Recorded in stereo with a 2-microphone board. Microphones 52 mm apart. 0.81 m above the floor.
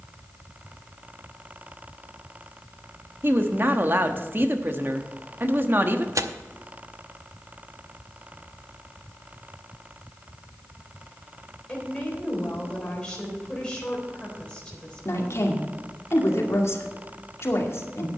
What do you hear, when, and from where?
3.2 s a woman speaking: 40° right (ahead or behind), 1.1 m
6.2 s tearing paper: 80° right, 0.6 m
11.7 s a woman speaking: 15° left (ahead or behind), 3.5 m
15.1 s a woman speaking: 60° left (ahead or behind), 2 m